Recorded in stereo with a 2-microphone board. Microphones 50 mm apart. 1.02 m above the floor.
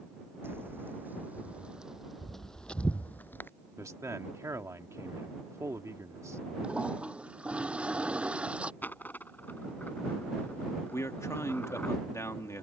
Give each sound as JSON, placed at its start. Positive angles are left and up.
{"t": 0.4, "sound": "footsteps", "side_deg": -50}
{"t": 3.8, "sound": "a man speaking", "side_deg": -85}
{"t": 6.6, "sound": "a toilet flushing", "side_deg": -20}
{"t": 8.8, "sound": "a dropped coin", "side_deg": 35}
{"t": 10.9, "sound": "a man speaking", "side_deg": 70}